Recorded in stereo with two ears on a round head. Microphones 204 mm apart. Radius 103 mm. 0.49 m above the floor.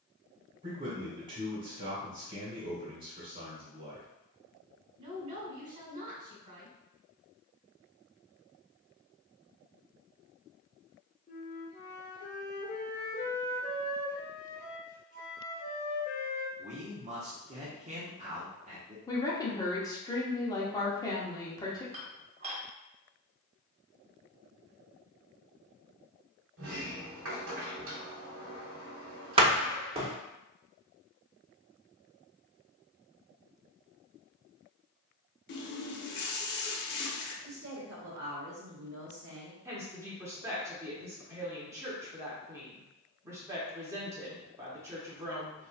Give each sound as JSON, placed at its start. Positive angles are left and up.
{"t": 0.6, "sound": "a man speaking", "side_deg": -20, "distance_m": 1.9}
{"t": 5.0, "sound": "a woman speaking", "side_deg": -20, "distance_m": 1.8}
{"t": 11.3, "sound": "a flute", "side_deg": 35, "distance_m": 1.0}
{"t": 16.6, "sound": "a man speaking", "side_deg": -30, "distance_m": 1.0}
{"t": 19.1, "sound": "a woman speaking", "side_deg": 15, "distance_m": 0.9}
{"t": 21.9, "sound": "dishes clattering", "side_deg": -30, "distance_m": 1.6}
{"t": 26.6, "sound": "a sliding door", "side_deg": -60, "distance_m": 1.6}
{"t": 29.4, "sound": "a door slam", "side_deg": -25, "distance_m": 1.0}
{"t": 35.5, "sound": "a running tap", "side_deg": 50, "distance_m": 0.7}
{"t": 37.5, "sound": "a woman speaking", "side_deg": -50, "distance_m": 1.4}
{"t": 39.6, "sound": "a woman speaking", "side_deg": -15, "distance_m": 1.1}